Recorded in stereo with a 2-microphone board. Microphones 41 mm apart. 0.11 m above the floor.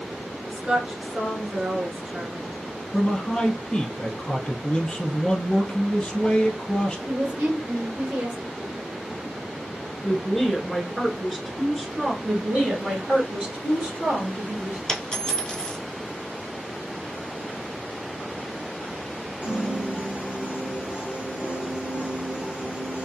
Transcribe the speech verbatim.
Scotch songs are always charming. From a high peak, I caught a glimpse of one working this way across. He was in enthusiasm. The glee at my heart was too strong. The glee at my heart was too strong to be.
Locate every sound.
0.5 s a woman speaking: 15° right (ahead or behind), 1.2 m
2.9 s a man speaking: 20° left (ahead or behind), 1.2 m
7.1 s a woman speaking: 40° right (ahead or behind), 2.5 m
10.0 s a woman speaking: centre (ahead or behind), 1.2 m
12.2 s a woman speaking: 30° right (ahead or behind), 1.9 m
14.9 s a dropped coin: 20° left (ahead or behind), 1.4 m
19.4 s a piano: 35° right (ahead or behind), 0.9 m